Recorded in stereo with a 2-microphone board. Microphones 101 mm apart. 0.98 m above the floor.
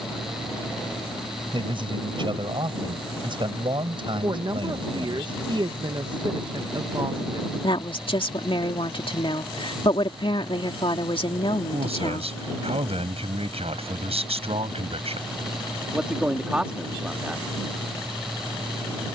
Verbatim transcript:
They visited each other often and spent long times playing together. For a number of years, he has been a citizen of Boston. That was just what Mary wanted to know, but what apparently her father was in no mood to tell. How then can we account for this strong conviction? What's it going to cost us about that?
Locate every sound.
1.5 s a man speaking: 55° right (ahead or behind)
4.2 s a woman speaking: 45° right (ahead or behind)
7.6 s a woman speaking: 60° left (ahead or behind)
11.7 s a man speaking: 80° right
15.9 s a man speaking: 10° right (ahead or behind)